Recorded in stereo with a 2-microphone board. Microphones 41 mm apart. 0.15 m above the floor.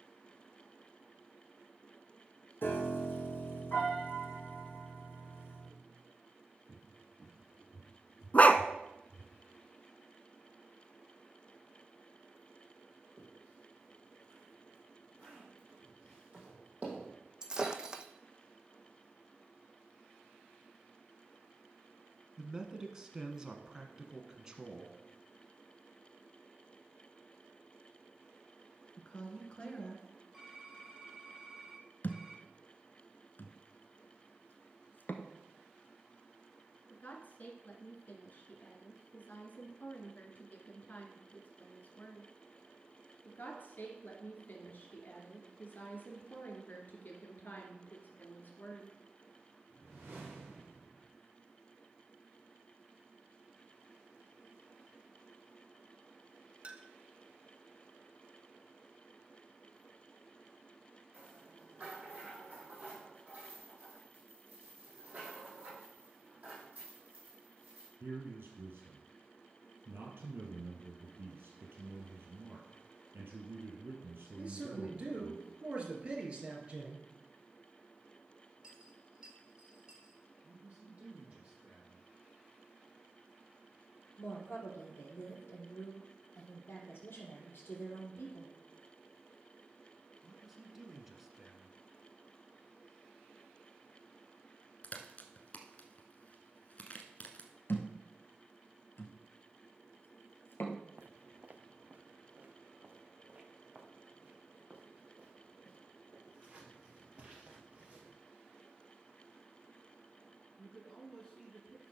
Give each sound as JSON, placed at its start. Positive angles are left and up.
{"t": 2.6, "sound": "a piano", "side_deg": 55, "distance_m": 3.0}
{"t": 6.7, "sound": "a cupboard door", "side_deg": -15, "distance_m": 5.5}
{"t": 8.3, "sound": "a dog barking", "side_deg": 40, "distance_m": 0.6}
{"t": 13.2, "sound": "a zipper", "side_deg": -35, "distance_m": 5.0}
{"t": 17.4, "sound": "breaking glass", "side_deg": -20, "distance_m": 1.0}
{"t": 22.4, "sound": "a man speaking", "side_deg": -15, "distance_m": 1.2}
{"t": 29.0, "sound": "a woman speaking", "side_deg": 30, "distance_m": 2.0}
{"t": 30.3, "sound": "typing on a keyboard", "side_deg": -15, "distance_m": 1.1}
{"t": 32.0, "sound": "a thud", "side_deg": 50, "distance_m": 0.8}
{"t": 36.9, "sound": "a woman speaking", "side_deg": 45, "distance_m": 1.8}
{"t": 43.2, "sound": "a woman speaking", "side_deg": 50, "distance_m": 2.5}
{"t": 49.7, "sound": "a whoosh", "side_deg": -50, "distance_m": 6.0}
{"t": 56.6, "sound": "a clink", "side_deg": -30, "distance_m": 0.8}
{"t": 61.1, "sound": "a rattle", "side_deg": -40, "distance_m": 6.0}
{"t": 68.0, "sound": "a man speaking", "side_deg": -65, "distance_m": 3.0}
{"t": 74.4, "sound": "a man speaking", "side_deg": -25, "distance_m": 2.5}
{"t": 78.6, "sound": "a dropped coin", "side_deg": -20, "distance_m": 6.0}
{"t": 80.4, "sound": "a man speaking", "side_deg": -35, "distance_m": 5.5}
{"t": 84.2, "sound": "a woman speaking", "side_deg": 65, "distance_m": 3.5}
{"t": 90.2, "sound": "a man speaking", "side_deg": -5, "distance_m": 1.4}
{"t": 94.8, "sound": "a crack", "side_deg": 40, "distance_m": 1.2}
{"t": 97.7, "sound": "a thud", "side_deg": 65, "distance_m": 1.6}
{"t": 101.0, "sound": "footsteps", "side_deg": -45, "distance_m": 0.6}
{"t": 106.3, "sound": "scissors", "side_deg": -30, "distance_m": 2.5}
{"t": 110.6, "sound": "a man speaking", "side_deg": 15, "distance_m": 1.8}